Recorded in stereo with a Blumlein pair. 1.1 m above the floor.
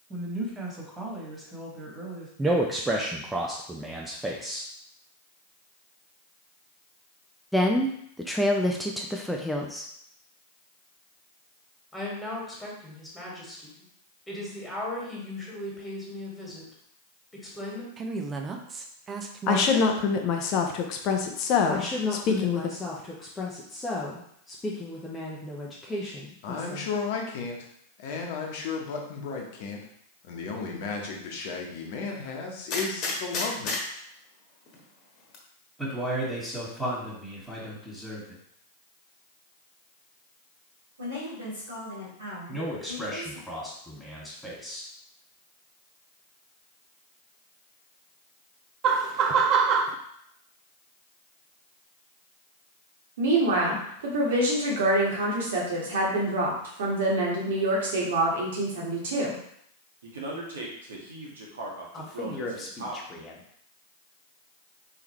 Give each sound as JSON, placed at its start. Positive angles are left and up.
{"t": 0.1, "sound": "a woman speaking", "azimuth_deg": -20, "distance_m": 1.7}
{"t": 2.4, "sound": "a man speaking", "azimuth_deg": -10, "distance_m": 0.5}
{"t": 7.5, "sound": "a woman speaking", "azimuth_deg": 0, "distance_m": 0.6}
{"t": 11.9, "sound": "a woman speaking", "azimuth_deg": 5, "distance_m": 1.9}
{"t": 18.0, "sound": "a woman speaking", "azimuth_deg": -25, "distance_m": 0.7}
{"t": 19.5, "sound": "a woman speaking", "azimuth_deg": 40, "distance_m": 0.6}
{"t": 21.7, "sound": "a woman speaking", "azimuth_deg": 10, "distance_m": 0.8}
{"t": 26.4, "sound": "a man speaking", "azimuth_deg": 50, "distance_m": 1.1}
{"t": 32.7, "sound": "a gunshot", "azimuth_deg": 35, "distance_m": 1.3}
{"t": 35.8, "sound": "a man speaking", "azimuth_deg": -10, "distance_m": 1.9}
{"t": 41.0, "sound": "a woman speaking", "azimuth_deg": -70, "distance_m": 2.0}
{"t": 42.5, "sound": "a man speaking", "azimuth_deg": 5, "distance_m": 2.0}
{"t": 48.8, "sound": "laughter", "azimuth_deg": -35, "distance_m": 0.6}
{"t": 53.2, "sound": "a woman speaking", "azimuth_deg": -60, "distance_m": 1.6}
{"t": 60.0, "sound": "a man speaking", "azimuth_deg": -65, "distance_m": 1.5}
{"t": 61.9, "sound": "a man speaking", "azimuth_deg": 25, "distance_m": 1.2}